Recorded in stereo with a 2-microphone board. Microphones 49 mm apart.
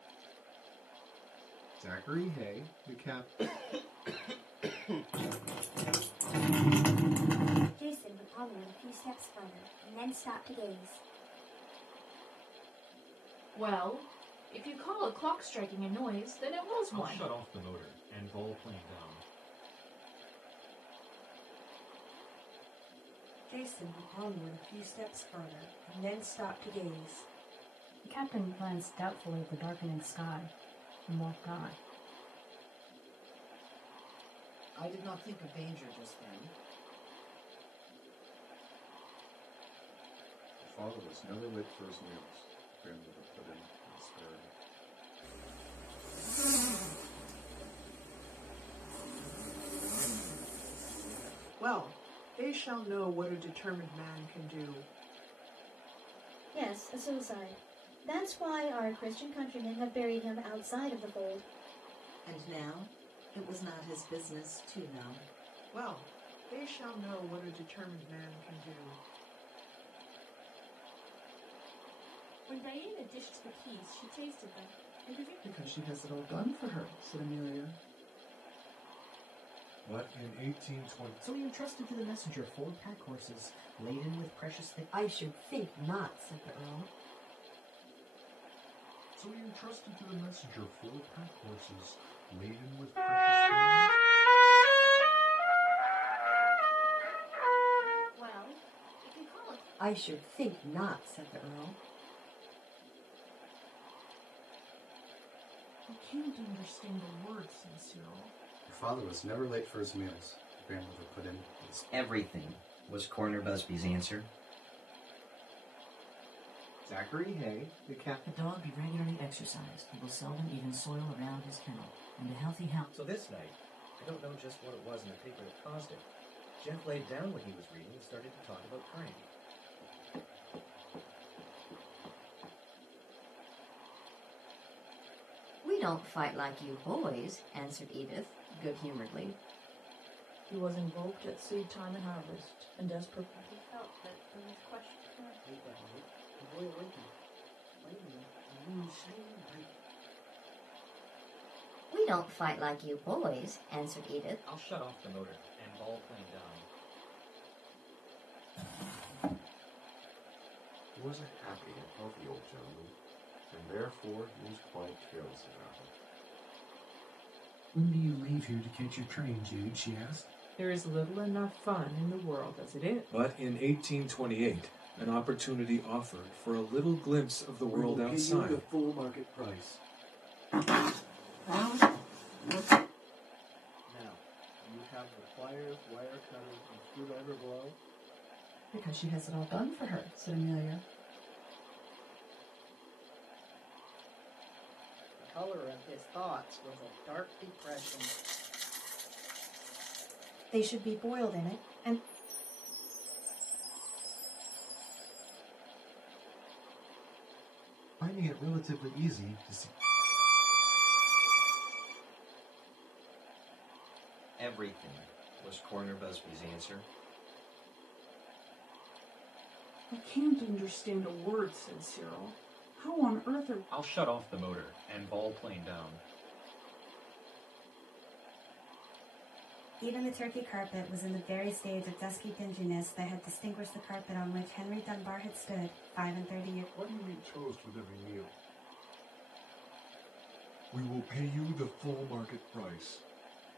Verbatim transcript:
Zachary Hay, the captain. Jason would hover a few steps further, and then stop to gaze. Well, if you call a clock striking a noise, then it was I'll one. I'll shut off the motor and volplane down. Jason would onward a few steps further, and then stop to gaze. The captain glanced doubtfully at the darkening sky, and walked on. I did not think of danger just then. The father was never late for his meals, grandmother put in and stirred. Well, they shall know what a determined man can do. Yes, a suicide. That's why our Christian countrymen have buried him outside of the fold. And now, it was not his business to know. Well, they shall know what a determined man can do. When Diana dished the keys, she tasted them. Because she has it all done for her, said Amelia. But in eighteen twenty... So he entrusted to the messenger four pack horses, laden with precious things. I should think not, said the Earl. So he entrusted to the messenger four pack horses, laden with precious things. Well, if you call it... I should think not, said the Earl. I can't understand the words, Miss Cyril. Your father was never late for his meals, the grandmother put in. Everything, was Coroner Busby's answer. Zachary Hay, the captain. The dog be regularly exercised. He will seldom even soil around his kennel, and a healthy hound. So this night, I don't know just what it was in the paper that caused it. Jeff laid down what he was reading and started to talk about crime. We don't fight like you boys, answered Edith, good-humoredly. He was invoked at seed time and harvest, and desperately he felt that there was question. The boy We don't fight like you boys, answered Edith. I'll shut off the motor and volplane down. He wasn't happy and healthy old gentleman, and therefore he was quite careless about it. When do you leave here to catch your train, Jude? She asked. There is little enough fun in the world as it is. But in eighteen twenty-eight, an opportunity offered for a little glimpse of the world we'll outside. Give you the full market price. Now, you have the pliers, wire cutters, and screwdriver below? Because she has it all done for her, said Amelia. The color of his thoughts was a dark depression. They should be boiled in it, and... Finding it relatively easy to see... Everything, was Coroner Busby's answer. I can't understand a word, said Cyril. How on earth are... I'll shut off the motor and volplane down. Even the turkey carpet was in the very stage of dusky dinginess that had distinguished the carpet on which Henry Dunbar had stood five and thirty years. Why do you eat toast with every meal? We will pay you the full market price.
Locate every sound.
1.8 s a man speaking: 35° right (ahead or behind), 1.4 m
3.4 s a cough: 5° right (ahead or behind), 0.9 m
5.1 s dripping: 40° left (ahead or behind), 1.3 m
7.8 s a woman speaking: 50° left (ahead or behind), 2.5 m
13.6 s a woman speaking: 20° left (ahead or behind), 1.0 m
16.9 s a man speaking: 55° left (ahead or behind), 2.5 m
23.5 s a woman speaking: 55° left (ahead or behind), 2.5 m
28.0 s a woman speaking: 35° left (ahead or behind), 1.6 m
34.8 s a man speaking: 5° left (ahead or behind), 1.0 m
40.6 s a man speaking: 35° left (ahead or behind), 1.1 m
45.2 s a zipper: 70° left (ahead or behind), 1.5 m
51.6 s a woman speaking: 45° right (ahead or behind), 1.1 m
56.5 s a woman speaking: 25° right (ahead or behind), 1.2 m
62.3 s a woman speaking: 55° left (ahead or behind), 2.5 m
65.7 s a woman speaking: 15° left (ahead or behind), 1.5 m
72.5 s a woman speaking: 50° left (ahead or behind), 1.4 m
75.4 s a woman speaking: 55° left (ahead or behind), 1.9 m
79.8 s a man speaking: 45° left (ahead or behind), 1.6 m
81.2 s a man speaking: 60° left (ahead or behind), 2.5 m
84.9 s a woman speaking: 30° right (ahead or behind), 1.8 m
89.2 s a man speaking: 55° left (ahead or behind), 2.5 m
93.0 s a trumpet: 40° left (ahead or behind), 1.4 m
98.2 s a woman speaking: 45° left (ahead or behind), 1.9 m
99.8 s a woman speaking: 20° left (ahead or behind), 1.3 m
105.9 s a woman speaking: 25° right (ahead or behind), 2.0 m
108.7 s a man speaking: 60° left (ahead or behind), 2 m
111.9 s a man speaking: 25° right (ahead or behind), 1.2 m
116.9 s a man speaking: 45° left (ahead or behind), 1.8 m
118.3 s a man speaking: 50° left (ahead or behind), 1.9 m
122.9 s a man speaking: 25° left (ahead or behind), 0.9 m
129.8 s knocking: 55° left (ahead or behind), 2 m
135.6 s a woman speaking: centre (ahead or behind), 1.1 m
140.5 s a woman speaking: 30° right (ahead or behind), 1.5 m
143.3 s a woman speaking: 55° left (ahead or behind), 2 m
145.4 s a man speaking: 20° right (ahead or behind), 1.4 m
151.9 s a woman speaking: centre (ahead or behind), 1.0 m
154.5 s a man speaking: 15° left (ahead or behind), 0.9 m
158.6 s a drawer: 35° left (ahead or behind), 0.5 m
161.0 s a man speaking: 40° left (ahead or behind), 1.3 m
167.7 s a man speaking: 35° right (ahead or behind), 1.7 m
170.6 s a woman speaking: 5° right (ahead or behind), 1.1 m
173.1 s a man speaking: 5° right (ahead or behind), 1.0 m
177.7 s a man speaking: 50° left (ahead or behind), 2.5 m
180.5 s chopping: 60° left (ahead or behind), 0.9 m
183.9 s a man speaking: 35° left (ahead or behind), 1.8 m
188.7 s a woman speaking: 45° left (ahead or behind), 2 m
195.2 s a woman speaking: 25° right (ahead or behind), 1.1 m
197.6 s crumpling: 20° left (ahead or behind), 0.8 m
200.5 s a woman speaking: centre (ahead or behind), 1.2 m
202.1 s a chime: 60° left (ahead or behind), 2.5 m
208.0 s a man speaking: 55° left (ahead or behind), 2.5 m
209.8 s a violin: 65° left (ahead or behind), 1.3 m
214.4 s a man speaking: 20° left (ahead or behind), 1.3 m
219.9 s a woman speaking: 30° left (ahead or behind), 1.2 m
223.7 s a man speaking: 25° right (ahead or behind), 1.0 m
229.8 s a woman speaking: 55° left (ahead or behind), 2.5 m
236.7 s a man speaking: 35° right (ahead or behind), 1.3 m
240.7 s a man speaking: 25° left (ahead or behind), 1.6 m